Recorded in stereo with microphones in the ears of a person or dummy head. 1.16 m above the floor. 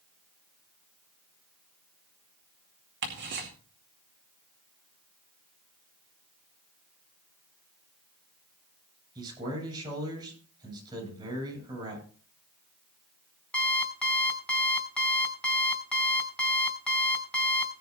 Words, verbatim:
He squared his shoulders and stood very erect.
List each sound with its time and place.
3.0 s ticking: 55° right (ahead or behind), 2.5 m
9.2 s a man speaking: 25° right (ahead or behind), 8 m
13.5 s an alarm clock: 5° left (ahead or behind), 3.5 m